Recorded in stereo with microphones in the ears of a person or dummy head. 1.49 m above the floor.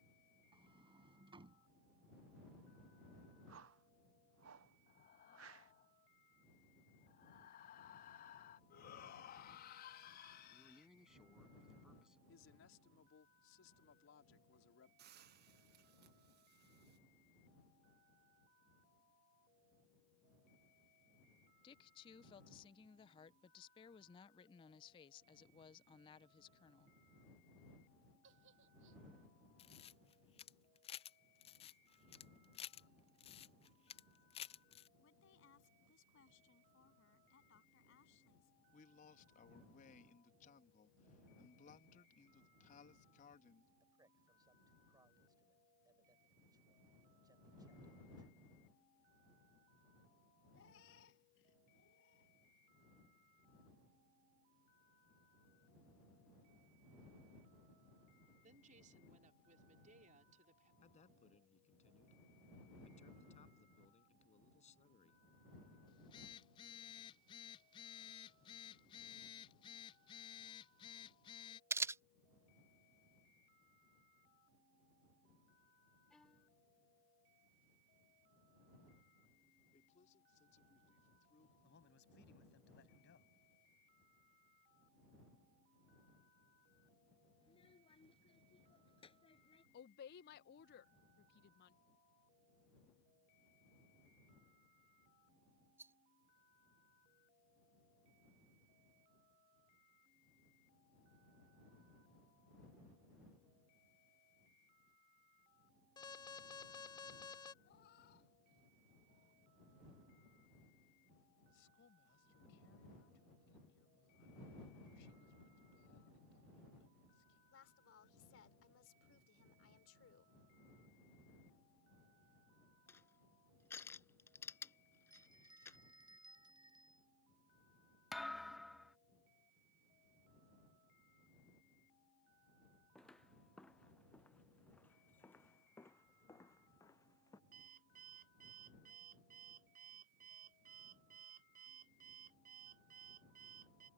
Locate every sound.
0.5 s a sliding door: 25° right (ahead or behind)
3.5 s a whoosh: 85° right
4.9 s breathing: 50° left (ahead or behind)
8.7 s a shout: 55° left (ahead or behind)
10.5 s a man speaking: 5° right (ahead or behind)
12.3 s a man speaking: 75° left (ahead or behind)
15.0 s a hiss: 55° right (ahead or behind)
21.6 s a woman speaking: 25° left (ahead or behind)
28.2 s a giggle: 70° right (ahead or behind)
29.6 s a camera shutter: 30° left (ahead or behind)
35.0 s a woman speaking: 70° left (ahead or behind)
38.7 s a man speaking: 45° left (ahead or behind)
43.8 s a man speaking: 20° right (ahead or behind)
50.5 s a cat meowing: 70° left (ahead or behind)
58.4 s a woman speaking: 40° right (ahead or behind)
60.8 s a man speaking: 35° left (ahead or behind)
65.9 s a phone buzzing: 30° left (ahead or behind)
71.7 s a camera shutter: 15° right (ahead or behind)
76.1 s a violin: 5° left (ahead or behind)
79.7 s a man speaking: 45° left (ahead or behind)
81.6 s a man speaking: 60° left (ahead or behind)
87.4 s a child speaking: 30° left (ahead or behind)
89.7 s a woman speaking: 60° left (ahead or behind)
95.8 s a rattle: 10° right (ahead or behind)
106.0 s an alarm: 20° left (ahead or behind)
107.6 s a cat meowing: 55° left (ahead or behind)
111.5 s a woman speaking: 70° left (ahead or behind)
117.5 s a woman speaking: 85° left
122.9 s crushing: 10° left (ahead or behind)
125.1 s a bell: 25° right (ahead or behind)
128.1 s a thud: centre (ahead or behind)
132.9 s footsteps: 5° left (ahead or behind); by 137.4 s 20° left (ahead or behind)
137.5 s an alarm clock: 50° right (ahead or behind)